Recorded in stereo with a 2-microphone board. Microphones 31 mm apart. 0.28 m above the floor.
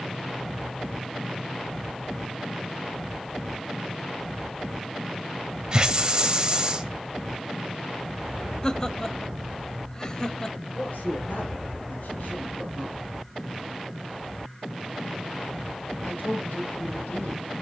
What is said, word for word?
What's the about? I'm talking to you from the beginning.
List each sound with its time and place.
5.7 s a hiss: 25° right (ahead or behind), 1.3 m
8.6 s laughter: 25° left (ahead or behind), 1.0 m
10.6 s a man speaking: 75° left (ahead or behind), 6 m
16.0 s a woman speaking: 65° left (ahead or behind), 6.5 m